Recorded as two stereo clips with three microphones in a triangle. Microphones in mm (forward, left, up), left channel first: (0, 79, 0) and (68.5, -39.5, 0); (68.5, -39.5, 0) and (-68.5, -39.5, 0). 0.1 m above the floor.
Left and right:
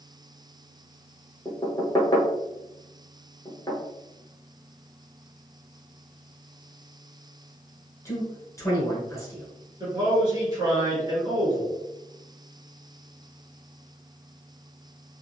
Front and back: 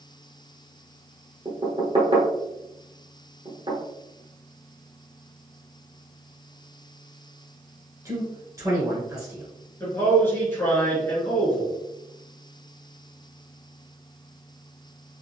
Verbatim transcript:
two twenty-one Castillo. Suppose he tried an oval.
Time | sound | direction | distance
1.4 | knocking | 165° left | 1.0 m
8.1 | a man speaking | 155° left | 1.3 m
9.8 | a man speaking | 50° right | 1.5 m